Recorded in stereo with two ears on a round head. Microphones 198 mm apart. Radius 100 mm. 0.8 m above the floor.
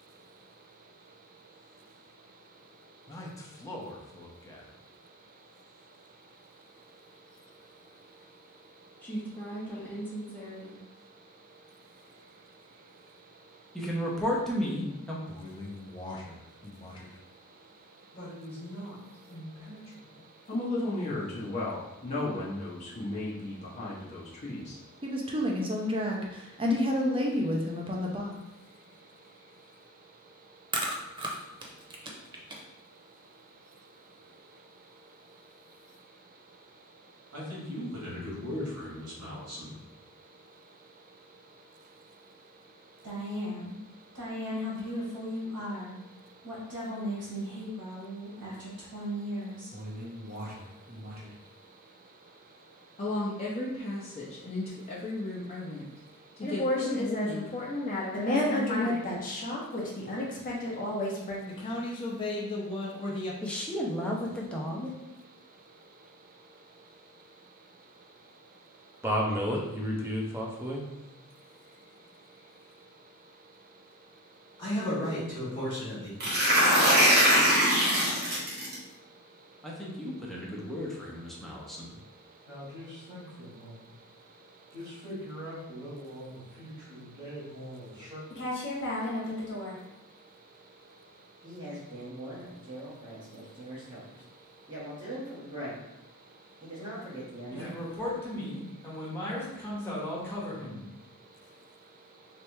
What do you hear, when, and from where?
3.1 s a man speaking: 15° left (ahead or behind), 0.6 m
9.0 s a woman speaking: 10° left (ahead or behind), 1.1 m
13.8 s a man speaking: centre (ahead or behind), 0.8 m
15.3 s a man speaking: 20° left (ahead or behind), 0.6 m
18.1 s a woman speaking: 25° left (ahead or behind), 1.5 m
20.5 s a woman speaking: 30° left (ahead or behind), 0.9 m
25.0 s a woman speaking: 25° right (ahead or behind), 0.5 m
30.7 s chewing: 20° right (ahead or behind), 0.5 m
37.3 s a man speaking: 70° right (ahead or behind), 1.7 m
43.0 s a woman speaking: 55° right (ahead or behind), 1.9 m
49.7 s a man speaking: 40° right (ahead or behind), 0.8 m
53.0 s a woman speaking: 30° left (ahead or behind), 0.6 m
56.4 s a woman speaking: 30° left (ahead or behind), 0.7 m
58.1 s a woman speaking: 40° left (ahead or behind), 1.0 m
61.5 s a man speaking: 25° left (ahead or behind), 0.6 m
63.4 s a woman speaking: 5° left (ahead or behind), 0.6 m
69.0 s a man speaking: 10° right (ahead or behind), 0.6 m
74.6 s a man speaking: 10° left (ahead or behind), 1.6 m
76.2 s tearing paper: 45° right (ahead or behind), 1.2 m
79.6 s a man speaking: centre (ahead or behind), 0.7 m
82.5 s a man speaking: 15° right (ahead or behind), 2 m
88.3 s a woman speaking: 55° left (ahead or behind), 1.5 m
91.4 s a man speaking: 20° right (ahead or behind), 1.5 m
97.5 s a man speaking: 10° left (ahead or behind), 1.3 m